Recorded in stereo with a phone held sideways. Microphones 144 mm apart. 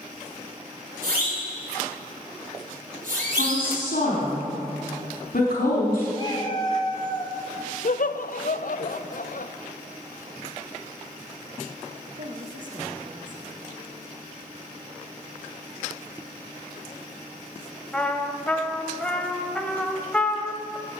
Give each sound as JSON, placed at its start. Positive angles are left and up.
{"t": 1.0, "sound": "a siren", "side_deg": -85, "distance_m": 4.5}
{"t": 3.4, "sound": "a woman speaking", "side_deg": 85, "distance_m": 4.0}
{"t": 6.2, "sound": "a cat meowing", "side_deg": 30, "distance_m": 2.5}
{"t": 7.8, "sound": "laughter", "side_deg": 70, "distance_m": 0.7}
{"t": 12.2, "sound": "a woman speaking", "side_deg": -65, "distance_m": 1.4}
{"t": 17.9, "sound": "a trumpet", "side_deg": 5, "distance_m": 1.3}